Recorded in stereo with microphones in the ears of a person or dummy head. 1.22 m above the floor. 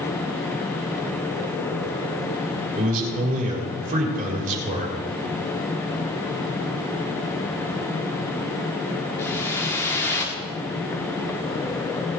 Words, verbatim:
It was only a freak on his part.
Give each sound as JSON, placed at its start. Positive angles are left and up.
{"t": 2.8, "sound": "a man speaking", "side_deg": -40, "distance_m": 4.0}
{"t": 9.2, "sound": "a whoosh", "side_deg": 15, "distance_m": 2.5}